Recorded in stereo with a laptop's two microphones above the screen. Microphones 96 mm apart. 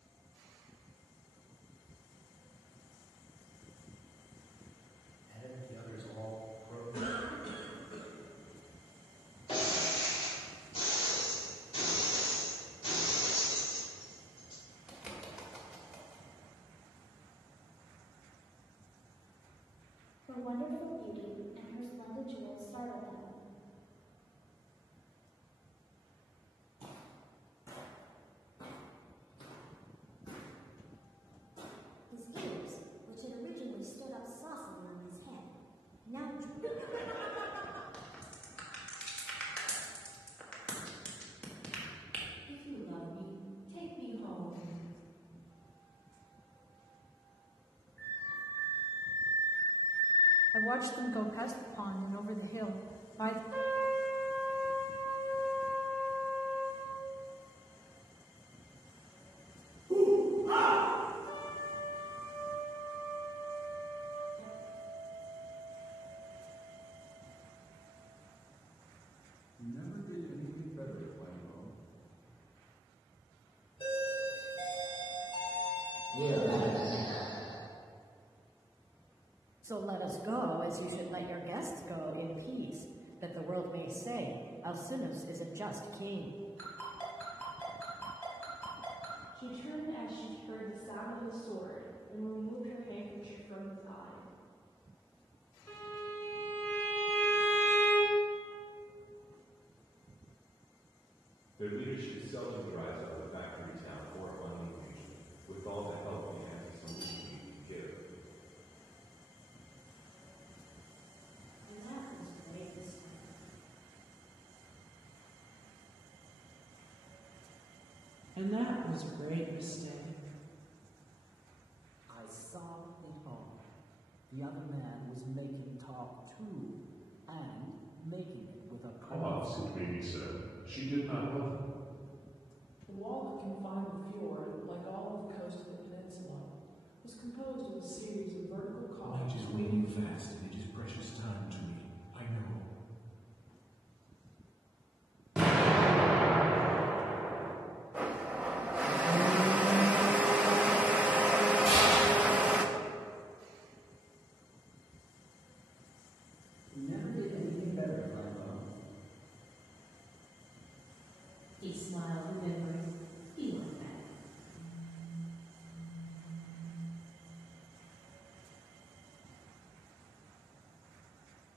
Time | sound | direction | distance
5.3 | a man speaking | 50° left (ahead or behind) | 2.0 m
6.9 | a cough | 80° left | 1.9 m
9.5 | breaking glass | 85° left | 2.5 m
14.9 | a bird | 5° right (ahead or behind) | 1.6 m
20.3 | a woman speaking | 80° left | 1.6 m
26.8 | footsteps | 15° left (ahead or behind) | 1.3 m
32.1 | a woman speaking | 30° right (ahead or behind) | 0.8 m
36.6 | laughter | 20° left (ahead or behind) | 1.5 m
37.9 | a crack | 10° left (ahead or behind) | 1.4 m
42.5 | a woman speaking | 70° left (ahead or behind) | 2.5 m
48.0 | a flute | 20° left (ahead or behind) | 2 m
50.5 | a woman speaking | 30° left (ahead or behind) | 0.5 m
53.5 | a trumpet | 20° right (ahead or behind) | 0.8 m
59.9 | a shout | 30° right (ahead or behind) | 0.7 m
61.2 | a trumpet | 65° left (ahead or behind) | 2.5 m
64.4 | a guitar | 45° left (ahead or behind) | 2.5 m
69.6 | a man speaking | 35° left (ahead or behind) | 1.4 m
73.8 | a doorbell | 65° left (ahead or behind) | 1.3 m
79.6 | a woman speaking | 30° right (ahead or behind) | 0.8 m
86.6 | a ringtone | 25° left (ahead or behind) | 1.4 m
89.3 | a woman speaking | 45° left (ahead or behind) | 0.7 m
95.7 | a violin | 25° left (ahead or behind) | 1.6 m
101.6 | a man speaking | 60° left (ahead or behind) | 1.0 m
106.9 | a bell | 50° left (ahead or behind) | 1.1 m
111.7 | a woman speaking | 55° left (ahead or behind) | 2.0 m
118.4 | a woman speaking | 75° right (ahead or behind) | 0.6 m
122.1 | a man speaking | 40° right (ahead or behind) | 0.7 m
129.0 | a man speaking | centre (ahead or behind) | 1.4 m
132.9 | a woman speaking | 70° left (ahead or behind) | 1.6 m
139.0 | a man speaking | 70° left (ahead or behind) | 0.8 m
145.4 | an explosion | 10° right (ahead or behind) | 1.3 m
147.9 | a blender | 15° right (ahead or behind) | 0.5 m
151.7 | a gunshot | 70° left (ahead or behind) | 1.9 m
156.7 | a man speaking | 60° left (ahead or behind) | 2.5 m
161.6 | a woman speaking | 70° left (ahead or behind) | 1.9 m
164.6 | a phone buzzing | 50° left (ahead or behind) | 2.5 m